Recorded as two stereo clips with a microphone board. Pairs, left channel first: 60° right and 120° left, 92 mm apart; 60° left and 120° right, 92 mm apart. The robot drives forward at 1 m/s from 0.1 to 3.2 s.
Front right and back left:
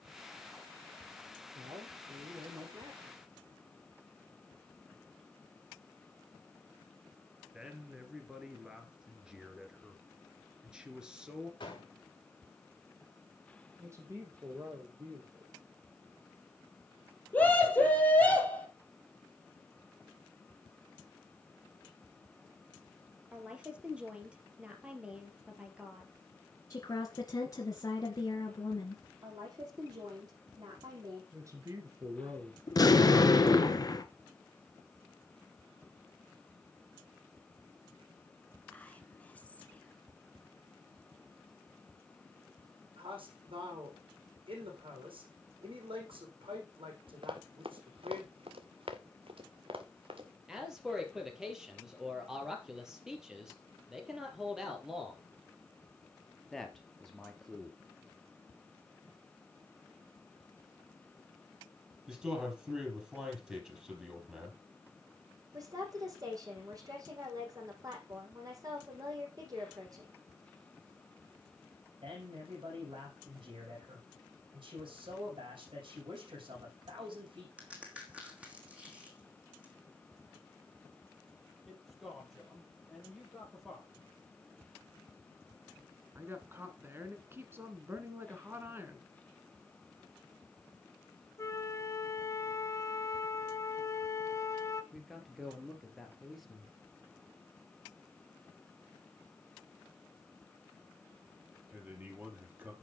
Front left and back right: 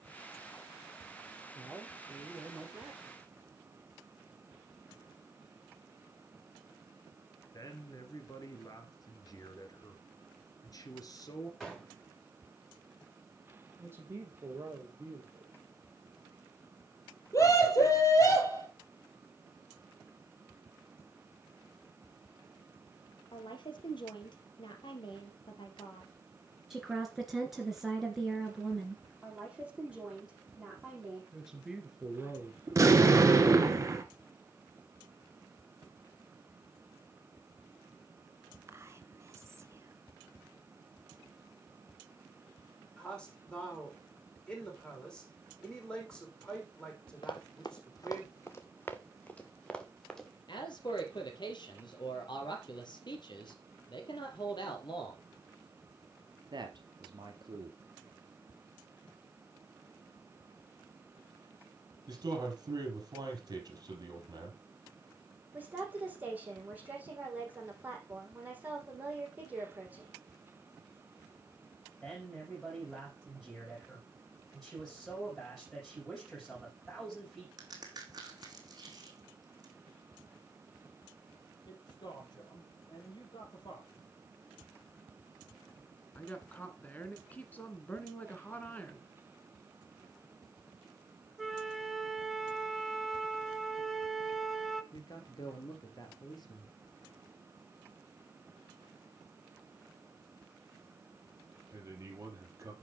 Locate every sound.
1.6 s a man speaking: 145° left, 2 m; by 3.2 s 160° left, 3.5 m
7.5 s a man speaking: 40° left, 2 m
11.6 s a gunshot: 25° right, 3.5 m
13.8 s a man speaking: 175° left, 4 m
17.3 s a scream: 10° left, 3.5 m
23.3 s a woman speaking: 40° left, 3 m
26.7 s a woman speaking: 30° right, 2 m
29.2 s a woman speaking: 160° left, 5.5 m
31.3 s a man speaking: 160° left, 2.5 m
32.7 s an explosion: 80° right, 1.4 m
38.7 s whispering: 120° right, 1.5 m
43.0 s a man speaking: 140° left, 6 m
47.2 s running footsteps: 90° left, 1.3 m; by 50.3 s 145° left, 2 m
50.5 s a man speaking: 35° left, 3.5 m
56.5 s a man speaking: 145° right, 2.5 m
62.1 s a man speaking: 160° right, 4 m
65.5 s a woman speaking: 170° left, 5.5 m
72.0 s a man speaking: 150° left, 6 m
77.6 s a crack: 165° right, 3 m
81.7 s a man speaking: 30° left, 4 m
86.2 s a woman speaking: 105° left, 1.8 m
91.4 s a flute: 30° right, 0.7 m
94.9 s a man speaking: 30° left, 3 m
101.7 s a man speaking: 170° right, 4 m